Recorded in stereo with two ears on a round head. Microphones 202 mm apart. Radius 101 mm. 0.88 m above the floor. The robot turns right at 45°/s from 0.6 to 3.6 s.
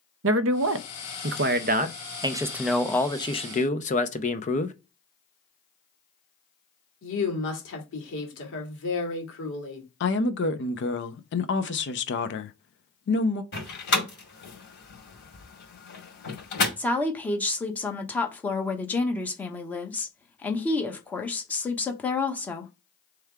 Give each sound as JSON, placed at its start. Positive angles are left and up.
{"t": 0.2, "sound": "a man speaking", "azimuth_deg": -95, "distance_m": 0.5}
{"t": 7.0, "sound": "a woman speaking", "side_deg": 60, "distance_m": 2.0}
{"t": 10.0, "sound": "a woman speaking", "side_deg": 50, "distance_m": 0.6}
{"t": 13.5, "sound": "a door slam", "side_deg": 50, "distance_m": 2.5}
{"t": 16.8, "sound": "a woman speaking", "side_deg": 5, "distance_m": 0.9}